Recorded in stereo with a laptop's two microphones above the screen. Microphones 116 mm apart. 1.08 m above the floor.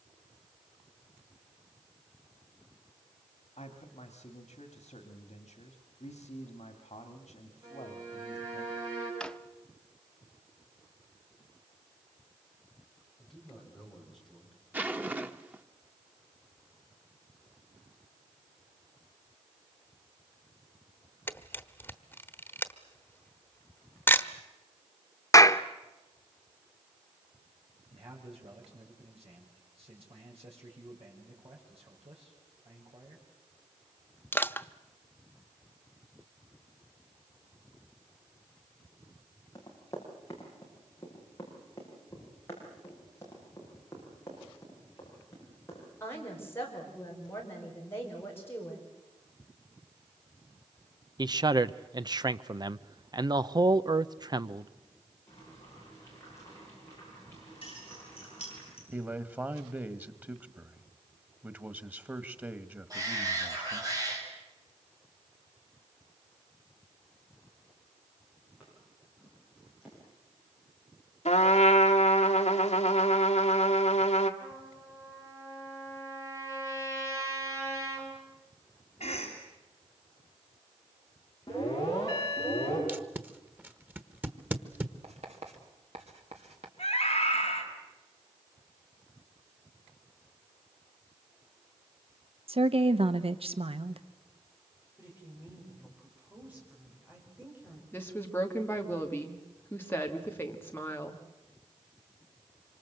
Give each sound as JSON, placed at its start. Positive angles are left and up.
{"t": 3.6, "sound": "a man speaking", "side_deg": 85, "distance_m": 2.0}
{"t": 7.6, "sound": "a violin", "side_deg": -40, "distance_m": 7.0}
{"t": 9.2, "sound": "a drawer", "side_deg": 5, "distance_m": 0.7}
{"t": 13.2, "sound": "a man speaking", "side_deg": 5, "distance_m": 5.0}
{"t": 14.7, "sound": "a zipper", "side_deg": -15, "distance_m": 1.1}
{"t": 21.3, "sound": "a camera shutter", "side_deg": 15, "distance_m": 1.1}
{"t": 25.3, "sound": "a clap", "side_deg": 30, "distance_m": 1.0}
{"t": 27.9, "sound": "a man speaking", "side_deg": -60, "distance_m": 6.5}
{"t": 34.3, "sound": "crushing", "side_deg": 15, "distance_m": 0.8}
{"t": 39.5, "sound": "running footsteps", "side_deg": 30, "distance_m": 5.5}
{"t": 46.0, "sound": "a woman speaking", "side_deg": 20, "distance_m": 4.5}
{"t": 51.2, "sound": "a man speaking", "side_deg": -40, "distance_m": 0.6}
{"t": 55.3, "sound": "boiling", "side_deg": 25, "distance_m": 10.0}
{"t": 57.6, "sound": "keys jangling", "side_deg": 55, "distance_m": 8.0}
{"t": 58.9, "sound": "a man speaking", "side_deg": -15, "distance_m": 1.5}
{"t": 62.9, "sound": "a shout", "side_deg": -30, "distance_m": 4.0}
{"t": 68.6, "sound": "footsteps", "side_deg": -5, "distance_m": 10.0}
{"t": 71.2, "sound": "a trumpet", "side_deg": 80, "distance_m": 1.4}
{"t": 74.4, "sound": "a trumpet", "side_deg": -25, "distance_m": 5.0}
{"t": 79.0, "sound": "a cough", "side_deg": 70, "distance_m": 2.0}
{"t": 81.5, "sound": "an alarm", "side_deg": 35, "distance_m": 6.0}
{"t": 82.9, "sound": "tape being pulled", "side_deg": -15, "distance_m": 1.3}
{"t": 85.0, "sound": "writing", "side_deg": -70, "distance_m": 2.5}
{"t": 86.8, "sound": "a scream", "side_deg": 55, "distance_m": 4.5}
{"t": 92.5, "sound": "a woman speaking", "side_deg": -55, "distance_m": 1.0}
{"t": 95.0, "sound": "a woman speaking", "side_deg": -15, "distance_m": 5.5}
{"t": 97.9, "sound": "a woman speaking", "side_deg": 20, "distance_m": 1.6}